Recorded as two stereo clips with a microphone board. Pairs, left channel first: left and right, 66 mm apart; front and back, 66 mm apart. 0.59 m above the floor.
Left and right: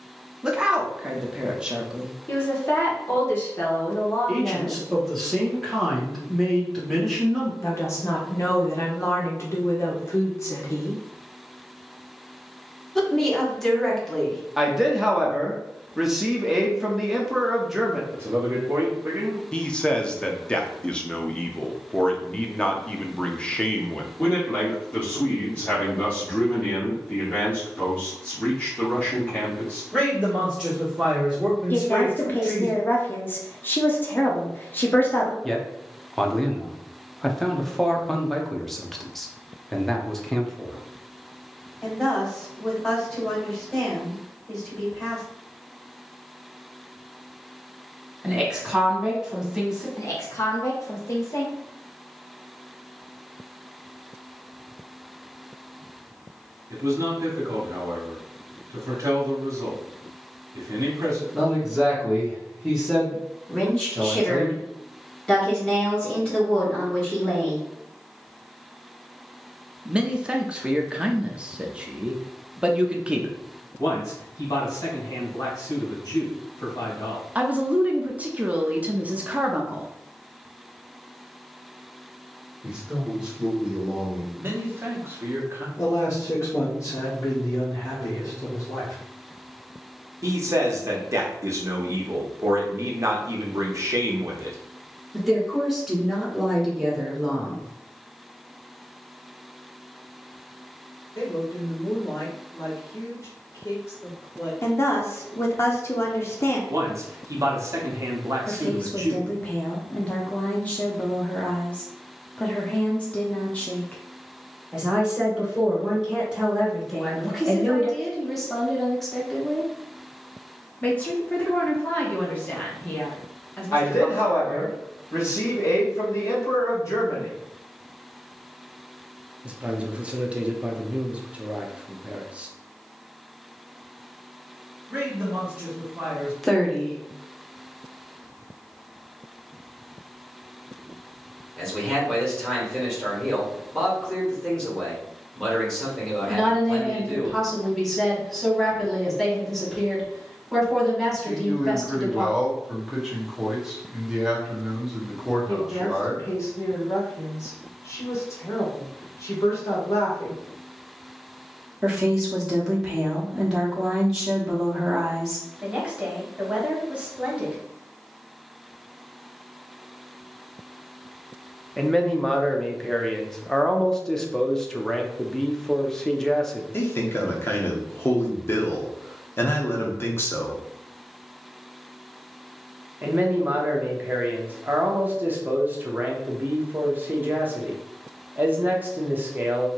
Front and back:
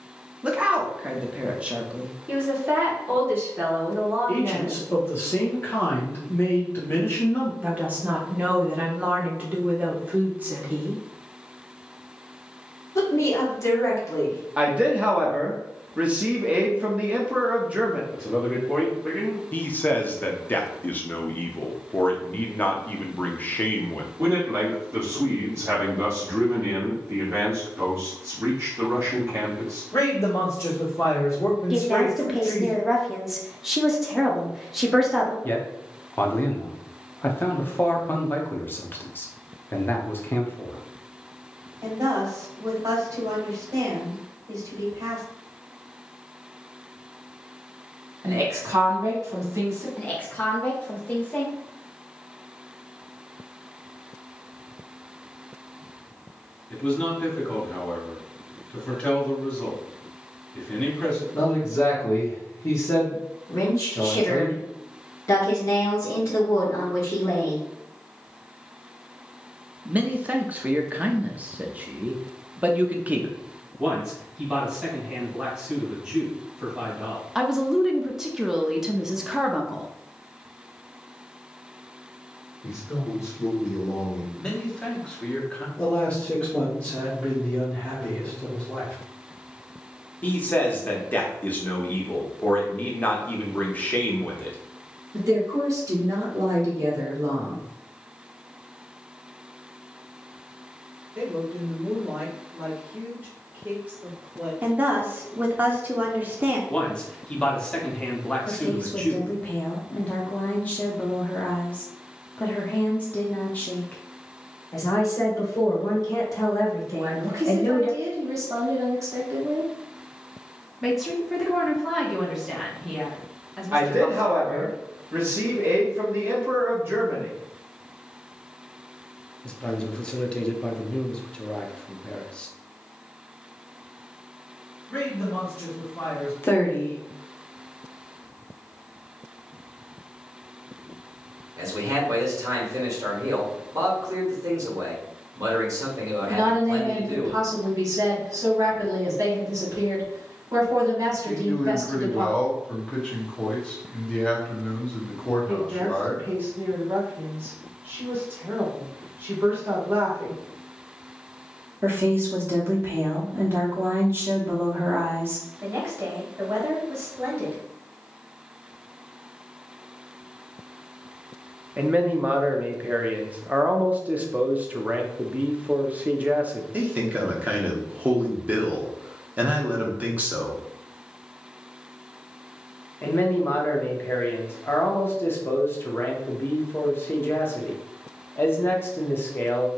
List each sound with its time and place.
0.4 s a woman speaking: 145° right, 0.8 m
2.3 s a woman speaking: 130° left, 1.6 m
4.3 s a man speaking: 5° left, 1.4 m
7.6 s a woman speaking: 120° left, 1.3 m
12.9 s a woman speaking: 10° left, 1.2 m
14.6 s a man speaking: 165° right, 0.7 m
18.1 s a man speaking: 80° right, 0.9 m
19.5 s a man speaking: 30° left, 0.6 m
24.2 s a man speaking: 150° left, 1.3 m
29.9 s a man speaking: 10° right, 1.7 m
31.7 s a woman speaking: 95° left, 0.9 m
35.4 s a man speaking: 5° left, 0.7 m
41.8 s a woman speaking: 160° left, 2.5 m
48.2 s a woman speaking: 165° right, 1.6 m
50.0 s a woman speaking: 60° left, 1.5 m
56.7 s a man speaking: 75° right, 1.7 m
61.3 s a man speaking: 5° right, 1.3 m
63.5 s a woman speaking: 20° left, 1.3 m
69.8 s a man speaking: 145° right, 0.6 m
73.8 s a man speaking: 105° left, 2 m
77.3 s a woman speaking: 105° right, 0.7 m
82.6 s a man speaking: 20° right, 1.8 m
84.3 s a man speaking: 70° right, 1.2 m
85.8 s a man speaking: 70° left, 1.4 m
90.2 s a man speaking: 60° right, 1.1 m
95.1 s a woman speaking: straight behind, 2 m
101.2 s a woman speaking: 120° left, 2 m
104.6 s a woman speaking: 125° left, 0.9 m
106.7 s a man speaking: 75° right, 1.0 m
108.5 s a woman speaking: 40° left, 0.7 m
114.7 s a woman speaking: 5° right, 1.8 m
116.9 s a woman speaking: straight behind, 1.1 m
120.8 s a woman speaking: 100° left, 1.0 m
123.7 s a man speaking: 125° left, 2.0 m
129.4 s a man speaking: 50° right, 0.6 m
134.9 s a man speaking: 40° right, 1.3 m
136.4 s a woman speaking: 5° left, 0.9 m
141.6 s a man speaking: 165° left, 1.9 m
146.3 s a woman speaking: 175° left, 2 m
151.2 s a man speaking: 25° right, 1.2 m
155.5 s a woman speaking: 125° left, 1.5 m
161.8 s a woman speaking: 170° right, 1.1 m
165.6 s a woman speaking: 150° right, 1.5 m
171.8 s a man speaking: 165° left, 0.6 m
176.7 s a man speaking: 125° left, 0.9 m
183.0 s a man speaking: 40° right, 0.9 m